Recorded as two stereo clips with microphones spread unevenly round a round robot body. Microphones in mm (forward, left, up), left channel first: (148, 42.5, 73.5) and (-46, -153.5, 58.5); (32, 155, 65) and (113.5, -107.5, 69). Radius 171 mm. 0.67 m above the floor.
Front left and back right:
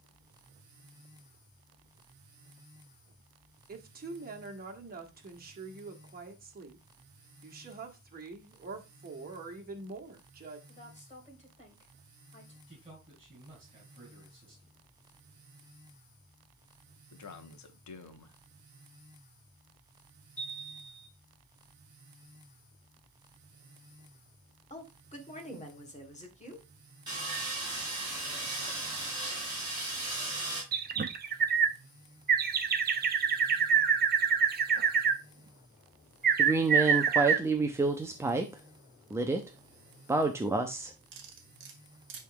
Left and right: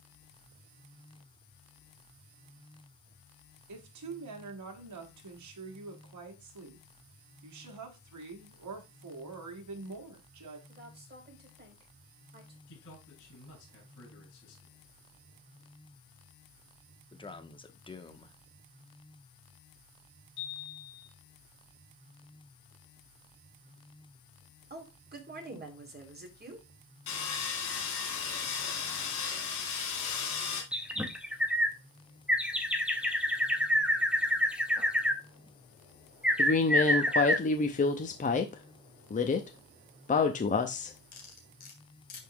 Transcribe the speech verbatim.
If two men are not enough to ensure you a quiet sleep, you shall have three, or four, or even more, Judge. Without stopping to think, I... He felt that she must have further assistance. The drums of doom. Oh, good morning, mademoiselle. Is it you? The green man quietly refilled his pipe, lit it, bowed to us.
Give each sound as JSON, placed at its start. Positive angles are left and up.
{"t": 3.7, "sound": "a woman speaking", "azimuth_deg": -80, "distance_m": 1.6}
{"t": 10.7, "sound": "a woman speaking", "azimuth_deg": -20, "distance_m": 4.0}
{"t": 12.7, "sound": "a man speaking", "azimuth_deg": 155, "distance_m": 6.0}
{"t": 17.1, "sound": "a man speaking", "azimuth_deg": 35, "distance_m": 1.2}
{"t": 20.4, "sound": "a chime", "azimuth_deg": 130, "distance_m": 4.5}
{"t": 24.7, "sound": "a woman speaking", "azimuth_deg": -20, "distance_m": 2.5}
{"t": 27.1, "sound": "sawing", "azimuth_deg": 150, "distance_m": 3.5}
{"t": 30.7, "sound": "a bird", "azimuth_deg": -160, "distance_m": 0.7}
{"t": 36.4, "sound": "a woman speaking", "azimuth_deg": 155, "distance_m": 0.6}
{"t": 41.1, "sound": "cutlery clinking", "azimuth_deg": 170, "distance_m": 1.4}